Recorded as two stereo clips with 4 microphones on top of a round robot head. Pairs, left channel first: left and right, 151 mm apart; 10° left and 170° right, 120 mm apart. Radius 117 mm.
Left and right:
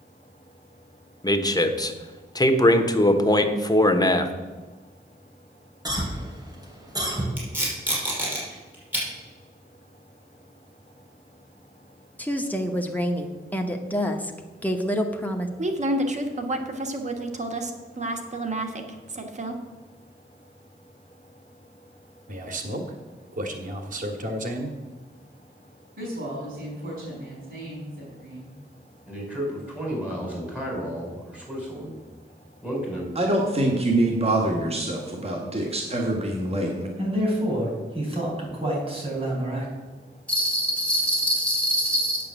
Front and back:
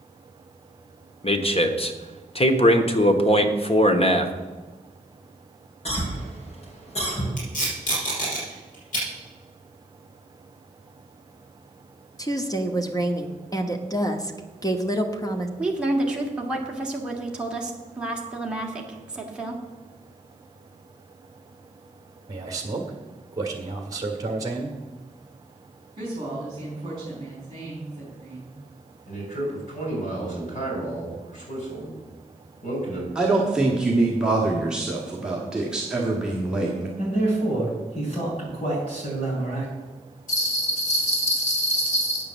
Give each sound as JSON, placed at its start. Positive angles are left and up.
{"t": 1.2, "sound": "a man speaking", "azimuth_deg": 30, "distance_m": 1.2}
{"t": 5.8, "sound": "a cough", "azimuth_deg": -30, "distance_m": 3.0}
{"t": 7.4, "sound": "tape being pulled", "azimuth_deg": -15, "distance_m": 5.5}
{"t": 12.2, "sound": "a woman speaking", "azimuth_deg": 20, "distance_m": 1.1}
{"t": 15.6, "sound": "a woman speaking", "azimuth_deg": -95, "distance_m": 1.5}
{"t": 22.3, "sound": "a man speaking", "azimuth_deg": -115, "distance_m": 1.7}
{"t": 26.0, "sound": "a woman speaking", "azimuth_deg": -110, "distance_m": 4.5}
{"t": 29.1, "sound": "a man speaking", "azimuth_deg": -10, "distance_m": 5.0}
{"t": 33.1, "sound": "a man speaking", "azimuth_deg": -90, "distance_m": 1.5}
{"t": 37.0, "sound": "a man speaking", "azimuth_deg": -40, "distance_m": 4.5}
{"t": 40.3, "sound": "a bell", "azimuth_deg": 10, "distance_m": 2.5}